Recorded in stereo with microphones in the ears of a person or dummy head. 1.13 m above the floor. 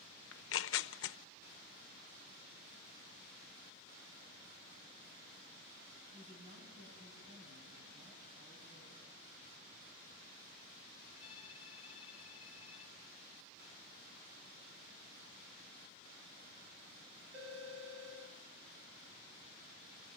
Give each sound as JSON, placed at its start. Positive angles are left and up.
{"t": 0.3, "sound": "tearing paper", "side_deg": 65, "distance_m": 0.7}
{"t": 6.1, "sound": "a woman speaking", "side_deg": -45, "distance_m": 8.5}
{"t": 11.2, "sound": "a violin", "side_deg": 35, "distance_m": 6.0}
{"t": 17.3, "sound": "a phone ringing", "side_deg": -55, "distance_m": 2.0}